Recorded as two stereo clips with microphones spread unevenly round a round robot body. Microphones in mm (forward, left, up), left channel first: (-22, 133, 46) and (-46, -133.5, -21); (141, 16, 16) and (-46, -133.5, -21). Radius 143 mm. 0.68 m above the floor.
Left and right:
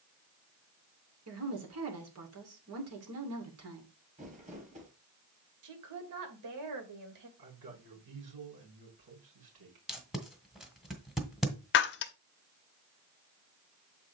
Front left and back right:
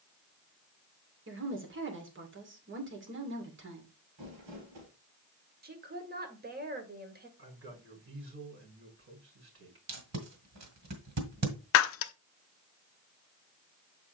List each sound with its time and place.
1.3 s a woman speaking: 110° right, 2.5 m
4.2 s crumpling: 160° right, 3.5 m
5.6 s a woman speaking: 90° right, 2 m
7.4 s a man speaking: 105° right, 6.5 m
9.9 s tape being pulled: 175° left, 1.5 m
11.7 s breaking glass: 50° left, 0.6 m